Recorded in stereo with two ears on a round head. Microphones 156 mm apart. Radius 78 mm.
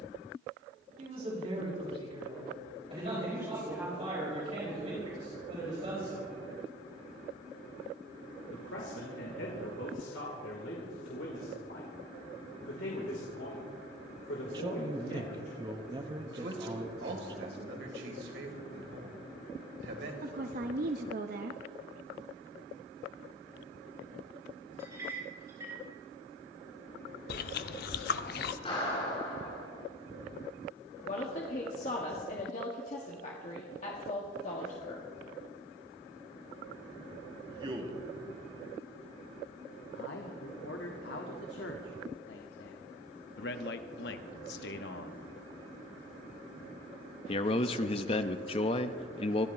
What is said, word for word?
He was a very good character. I did not think the shot would have fire their cannon fingers, but it has done so. The pressman and Edgar both stopped their labors to witness the fight. But they were disappointed, for the So you think you'll never get on also has another chief's favorite. Of course, I mean to go there. One of them hates sawdust in a delicatessen factory at twelve dollars per. You. I ordered out of the church. Thanks, Dan. The red light blinked and stayed on. He arose from his bed with joy and woke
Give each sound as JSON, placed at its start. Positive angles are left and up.
{"t": 1.0, "sound": "a woman speaking", "side_deg": -40, "distance_m": 6.0}
{"t": 2.9, "sound": "a man speaking", "side_deg": -35, "distance_m": 4.5}
{"t": 8.5, "sound": "a man speaking", "side_deg": 75, "distance_m": 3.0}
{"t": 14.5, "sound": "a man speaking", "side_deg": -25, "distance_m": 1.1}
{"t": 16.4, "sound": "a man speaking", "side_deg": -70, "distance_m": 3.0}
{"t": 20.2, "sound": "a woman speaking", "side_deg": -55, "distance_m": 0.8}
{"t": 24.8, "sound": "a clink", "side_deg": -15, "distance_m": 5.0}
{"t": 27.3, "sound": "chewing", "side_deg": 60, "distance_m": 0.6}
{"t": 28.6, "sound": "a clap", "side_deg": 35, "distance_m": 7.5}
{"t": 31.1, "sound": "a woman speaking", "side_deg": 40, "distance_m": 1.5}
{"t": 37.5, "sound": "a man speaking", "side_deg": -25, "distance_m": 1.9}
{"t": 39.9, "sound": "a man speaking", "side_deg": 70, "distance_m": 1.4}
{"t": 43.4, "sound": "a man speaking", "side_deg": 65, "distance_m": 1.1}
{"t": 47.3, "sound": "a man speaking", "side_deg": 30, "distance_m": 0.7}